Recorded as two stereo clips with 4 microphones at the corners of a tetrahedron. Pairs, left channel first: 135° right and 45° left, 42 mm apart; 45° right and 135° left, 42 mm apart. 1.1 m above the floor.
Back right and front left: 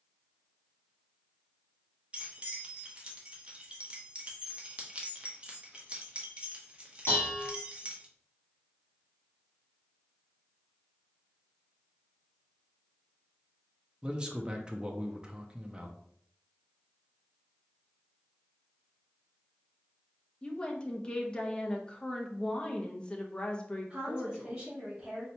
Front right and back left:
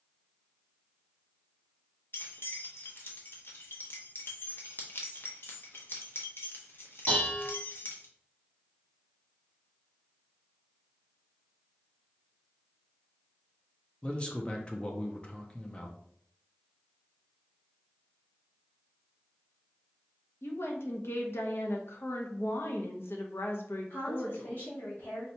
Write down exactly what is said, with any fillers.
Let us go back to what we were talking about. You went and gave Diana currant wine instead of raspberry Hans was cordial. finishing the repairs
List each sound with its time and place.
2.1 s keys jangling: 15° right, 0.9 m
7.1 s dishes clattering: 100° right, 1.5 m
14.0 s a man speaking: 10° right, 0.7 m
20.4 s a woman speaking: 70° right, 0.9 m
23.9 s a woman speaking: 35° right, 1.8 m